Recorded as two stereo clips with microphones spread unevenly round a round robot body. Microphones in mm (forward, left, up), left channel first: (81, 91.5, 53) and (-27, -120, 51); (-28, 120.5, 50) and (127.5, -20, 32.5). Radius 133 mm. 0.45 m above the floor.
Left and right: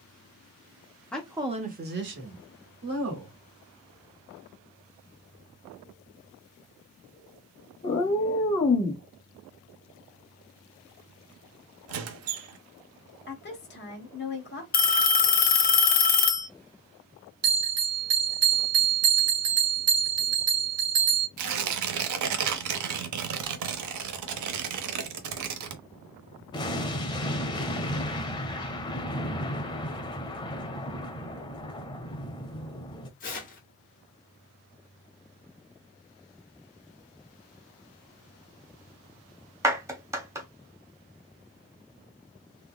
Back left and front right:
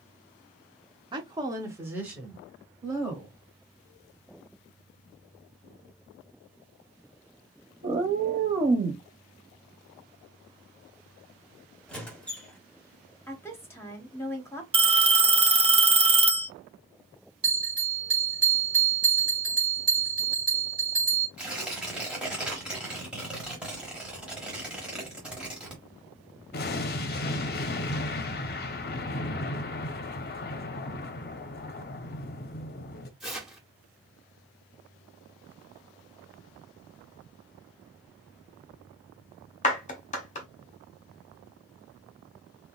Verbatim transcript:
I call in a physician. Hello. At this time, knowing clock.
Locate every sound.
1.1 s a woman speaking: 20° right, 0.9 m; by 3.4 s 135° right, 2.5 m
7.8 s a cat meowing: 10° left, 1.4 m
11.9 s a squeak: 135° right, 0.7 m
13.3 s a woman speaking: 60° left, 1.3 m
14.7 s a phone ringing: 15° left, 0.7 m
17.4 s a bell: 110° right, 2.5 m
21.4 s tearing paper: 130° right, 0.7 m
26.5 s an explosion: 130° left, 0.7 m
33.2 s tearing paper: 40° left, 1.5 m
39.6 s a clap: 175° left, 1.1 m